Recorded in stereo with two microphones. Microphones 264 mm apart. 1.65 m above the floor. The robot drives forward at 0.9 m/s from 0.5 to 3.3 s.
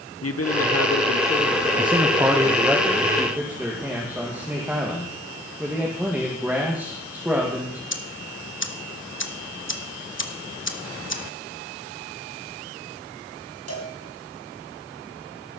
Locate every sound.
0.2 s a man speaking: 60° left (ahead or behind), 0.8 m; by 1.7 s 40° left (ahead or behind), 1.1 m
1.8 s a man speaking: 20° right (ahead or behind), 0.7 m; by 7.8 s 5° right (ahead or behind), 2.0 m
7.9 s ticking: 45° left (ahead or behind), 1.0 m
13.7 s a cowbell: 60° left (ahead or behind), 3 m